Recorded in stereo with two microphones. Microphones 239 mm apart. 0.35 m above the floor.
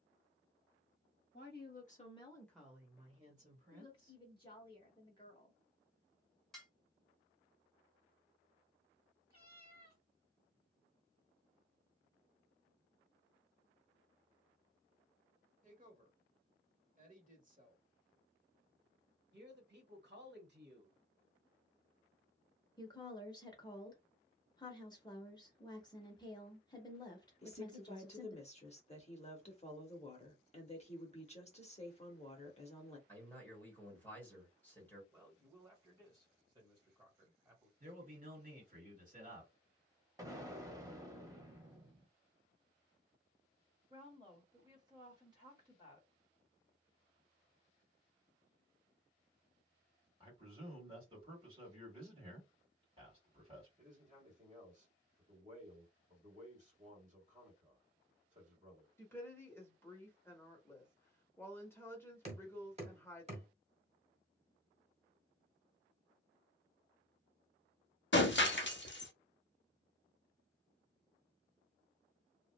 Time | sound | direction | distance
1.3 | a woman speaking | 45° left (ahead or behind) | 1.2 m
3.7 | a woman speaking | 20° left (ahead or behind) | 0.9 m
6.5 | dishes clattering | centre (ahead or behind) | 1.0 m
9.3 | a cat meowing | 65° right (ahead or behind) | 1.8 m
15.6 | a woman speaking | 35° right (ahead or behind) | 1.2 m
19.3 | a man speaking | 45° right (ahead or behind) | 1.2 m
22.8 | a woman speaking | 15° left (ahead or behind) | 0.8 m
27.4 | a woman speaking | 25° left (ahead or behind) | 0.9 m
33.1 | a man speaking | 10° left (ahead or behind) | 1.5 m
35.1 | a man speaking | 15° right (ahead or behind) | 2.0 m
37.8 | a man speaking | 35° right (ahead or behind) | 1.6 m
40.2 | an explosion | 15° right (ahead or behind) | 0.8 m
43.9 | a woman speaking | 20° right (ahead or behind) | 1.4 m
50.2 | a man speaking | 20° right (ahead or behind) | 1.7 m
53.8 | a man speaking | 30° right (ahead or behind) | 1.9 m
59.0 | a woman speaking | 10° left (ahead or behind) | 0.9 m
62.2 | knocking | 25° right (ahead or behind) | 1.1 m
68.1 | breaking glass | 50° left (ahead or behind) | 0.6 m